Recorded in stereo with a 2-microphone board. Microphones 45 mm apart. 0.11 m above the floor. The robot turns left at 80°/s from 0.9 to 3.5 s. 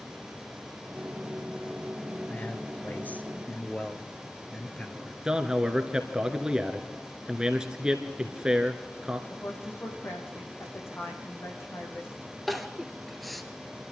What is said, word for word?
Man, place, and wealth, and power. John, however, kept doggedly at it, and managed to get a fair comp. It was to Fort Crampton at the time and rent my wrist.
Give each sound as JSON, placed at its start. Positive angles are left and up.
{"t": 2.3, "sound": "a man speaking", "azimuth_deg": 130, "distance_m": 1.5}
{"t": 5.2, "sound": "a man speaking", "side_deg": -15, "distance_m": 1.8}
{"t": 9.3, "sound": "a woman speaking", "side_deg": 55, "distance_m": 5.5}
{"t": 12.5, "sound": "crying", "side_deg": 0, "distance_m": 1.2}